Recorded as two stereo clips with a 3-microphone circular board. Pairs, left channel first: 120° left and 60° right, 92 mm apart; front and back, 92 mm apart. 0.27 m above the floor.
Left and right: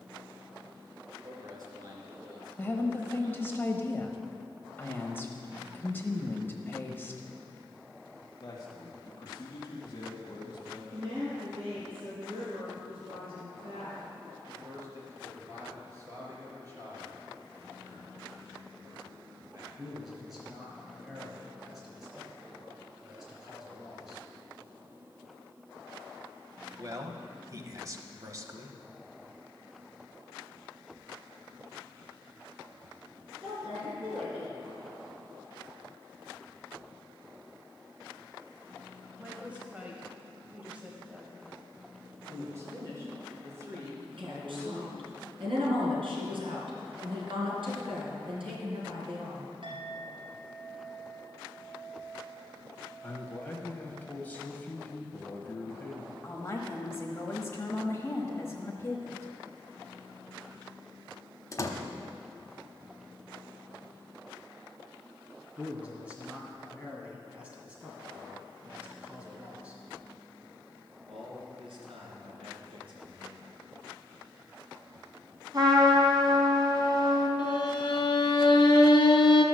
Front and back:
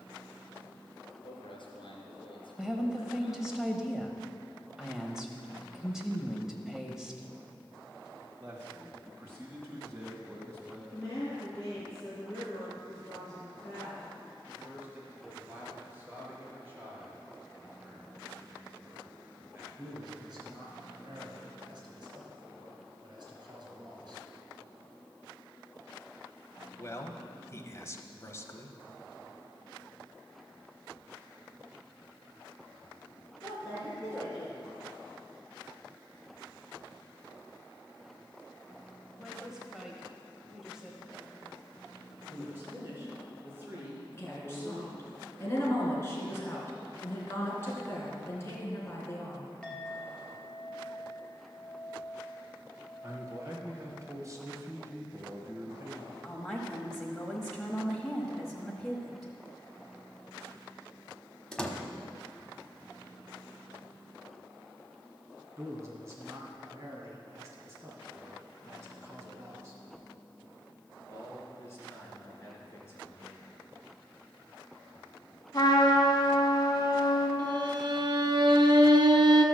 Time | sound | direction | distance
1.2 | a man speaking | 20° right | 3 m
2.6 | a woman speaking | 105° left | 1.0 m
8.4 | a man speaking | 140° left | 1.7 m
10.9 | a woman speaking | 80° right | 3.5 m
14.5 | a man speaking | 115° right | 4 m
19.8 | a man speaking | 145° right | 4 m
26.8 | a man speaking | 40° right | 1.1 m
33.4 | a woman speaking | 75° right | 3.5 m
39.2 | a woman speaking | 105° right | 1.3 m
42.3 | a woman speaking | 115° right | 4.5 m
44.1 | a woman speaking | 60° right | 3.5 m
49.6 | a clink | 80° right | 2.5 m
53.0 | a man speaking | 175° left | 1.6 m
56.2 | a woman speaking | 90° left | 1.2 m
61.5 | a door slam | 80° left | 1.2 m
65.6 | a man speaking | 135° right | 1.9 m
71.1 | a man speaking | 60° right | 3 m
75.5 | a trumpet | 30° right | 1.8 m
77.4 | a violin | 145° left | 1.0 m